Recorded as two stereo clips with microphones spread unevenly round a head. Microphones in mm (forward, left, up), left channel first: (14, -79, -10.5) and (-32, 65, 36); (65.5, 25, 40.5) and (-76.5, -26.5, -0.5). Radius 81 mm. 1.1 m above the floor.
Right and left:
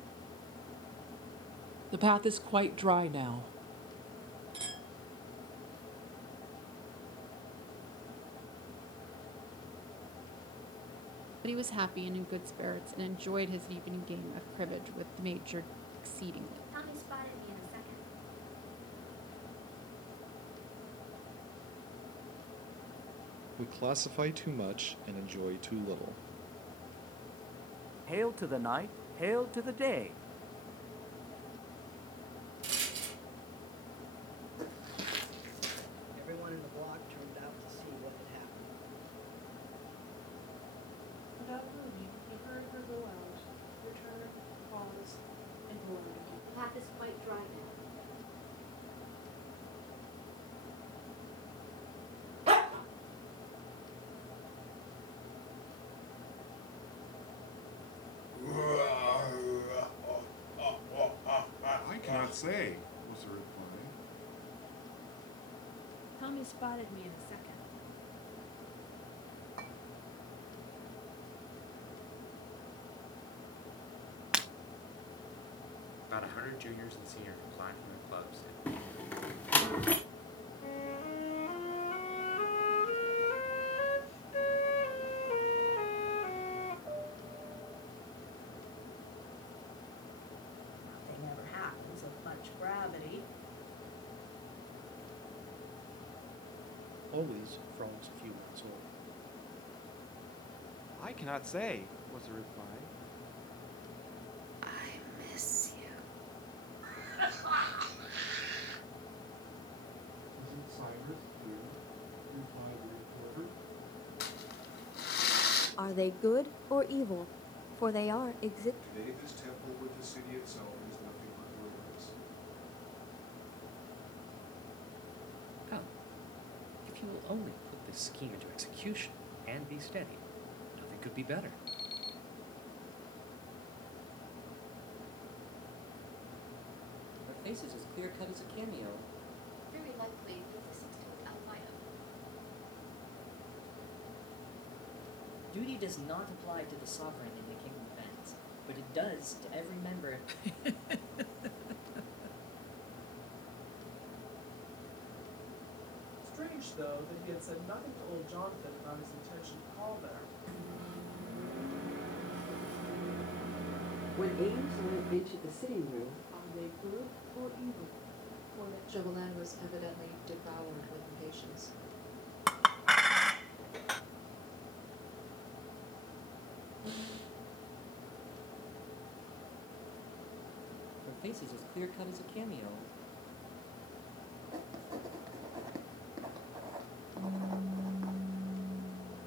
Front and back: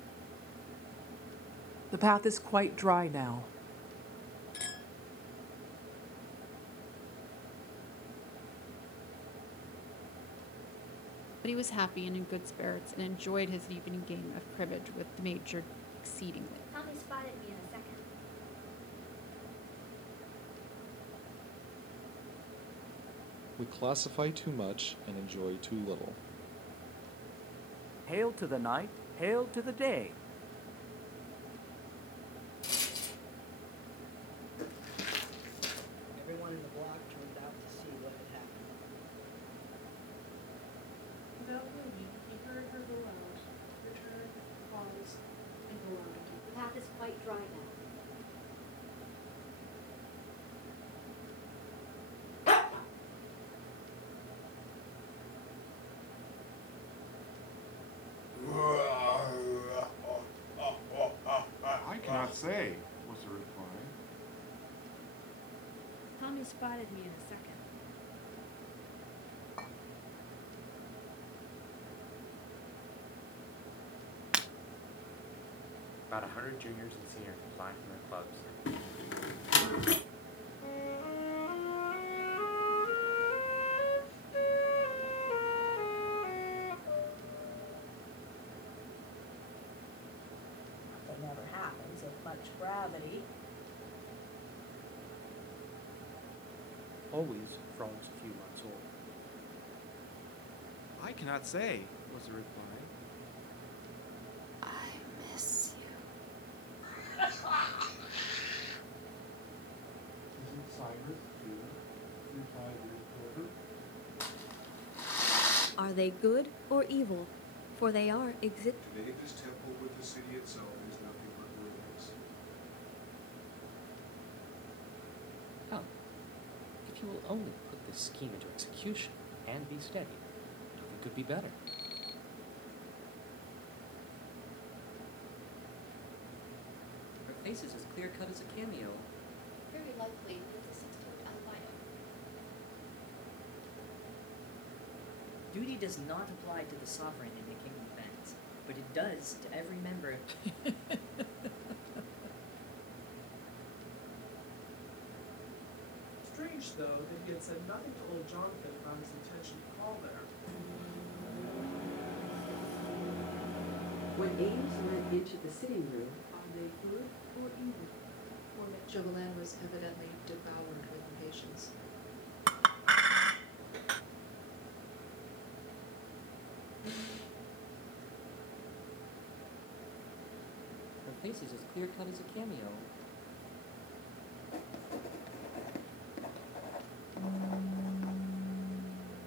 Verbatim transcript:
The path is quite dry now. But he was happy and in good spirits and enjoyed his evening game of cribbage with the Major exceedingly. Tommy spotted me in a second. We classify too much and enjoy too little. Hail to the night, hail to the day. Everyone in the block turned out to see what had happened. Without moving, he heard her go out, return, pause, and go on again. The path is quite dry now. I cannot say, was the reply. Tommy spotted me in a second. About a hundred juniors and seniors applied from the clubs. That never happens with much gravity. Always frogs a few months old. I cannot say, was the reply. Are they good or evil? For they are exist. Today this temple with the city itself is nothing but ruins. Oh, if you will only put this scheme into execution and be steady, nothing could be better. Her face is as clear-cut as a cameo. Very likely with the six-toed albino. Duty does not apply to the sovereign in the Kingdom of Vance, but it does to every member. Strange, though, that he had said nothing to old Jonathan about his intention to call there. When Ames went into the sitting room, are they good or evil? Well, Jogolin was evidently devoured with impatience. Her face is as clear-cut as a cameo.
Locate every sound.
1.9 s a woman speaking: 170° left, 0.7 m
4.5 s a clink: 50° left, 5 m
11.4 s a woman speaking: 55° left, 0.6 m
16.7 s a woman speaking: 115° left, 4.5 m
23.6 s a man speaking: 150° left, 0.6 m
28.1 s a man speaking: 155° right, 0.6 m
32.6 s a rattle: 90° left, 2.5 m
34.6 s footsteps: 45° left, 3.5 m; by 35.9 s 75° left, 3 m
36.2 s a man speaking: 155° left, 1.7 m
41.4 s a woman speaking: straight ahead, 7 m
46.5 s a woman speaking: 100° left, 4 m
52.5 s a dog barking: 60° left, 1.9 m
58.3 s laughter: 25° right, 5 m
61.8 s a man speaking: 65° right, 2.5 m
66.2 s a woman speaking: 25° right, 1.9 m
69.6 s a clink: 100° left, 3 m
74.3 s breaking glass: 85° left, 1.0 m
76.1 s a man speaking: 60° right, 2 m
78.7 s a door slam: 10° left, 1.8 m
80.6 s a flute: 35° right, 1.4 m
86.9 s a piano: 20° left, 7 m
90.8 s a woman speaking: 45° right, 4.5 m
97.1 s a man speaking: 145° left, 1.0 m
101.0 s a man speaking: 5° left, 0.7 m
104.6 s whispering: 135° left, 1.5 m
106.8 s a cough: 80° left, 1.6 m
110.4 s a man speaking: 105° left, 5 m
114.2 s crumpling: 60° right, 2.5 m
115.8 s a woman speaking: 10° right, 0.5 m
118.8 s a man speaking: 5° left, 7.5 m
125.7 s a man speaking: 150° left, 1.1 m
131.7 s an alarm clock: 5° right, 1.9 m
137.3 s a man speaking: 45° left, 2.5 m
139.7 s a woman speaking: 75° left, 5.5 m
145.5 s a man speaking: 20° right, 2.5 m
150.3 s a giggle: 35° right, 0.7 m
156.2 s a woman speaking: 30° left, 4.5 m
160.5 s a microwave: 90° left, 5 m
164.2 s a woman speaking: 10° left, 2 m
166.3 s a woman speaking: 30° left, 2.5 m
168.9 s a woman speaking: 35° left, 3 m
172.5 s a clink: 165° right, 0.5 m
176.8 s a snare drum: 45° left, 4 m
181.1 s a man speaking: 45° right, 1.0 m
184.5 s writing: 50° left, 1.7 m
187.2 s a pop: 35° left, 1.2 m